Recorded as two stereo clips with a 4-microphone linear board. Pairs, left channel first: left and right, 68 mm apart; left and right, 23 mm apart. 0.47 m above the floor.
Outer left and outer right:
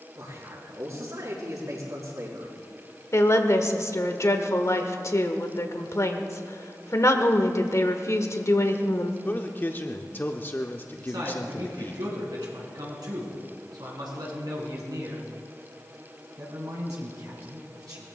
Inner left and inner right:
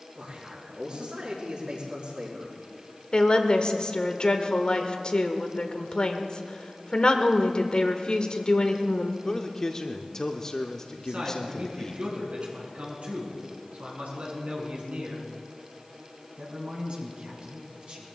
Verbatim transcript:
Why, our whole society is based on slavery. They led their sister a dreadful life, too, with their complaints, for not only did they refuse to do anything them Go to the kitchen and tell the servants to give you Besides, something to Dmitri eat. Fyodorovitch might come too, so I must let him know he is near. That reminds me, Captain, that you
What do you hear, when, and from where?
0.1 s a man speaking: 55° right (ahead or behind), 5.5 m
3.1 s a woman speaking: 50° left (ahead or behind), 1.3 m
9.2 s a man speaking: 30° left (ahead or behind), 0.8 m
11.0 s a man speaking: 75° right (ahead or behind), 5.5 m
16.4 s a man speaking: 65° right (ahead or behind), 4 m